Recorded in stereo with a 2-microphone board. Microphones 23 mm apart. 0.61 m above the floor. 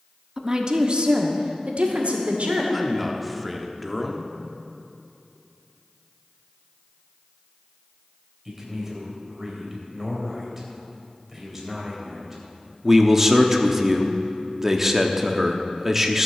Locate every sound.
0.4 s a woman speaking: 25° right (ahead or behind), 1.1 m; by 2.6 s 60° right (ahead or behind), 2 m
2.7 s a man speaking: centre (ahead or behind), 1.0 m
8.4 s a man speaking: 10° right (ahead or behind), 3 m
12.8 s a man speaking: 15° right (ahead or behind), 1.0 m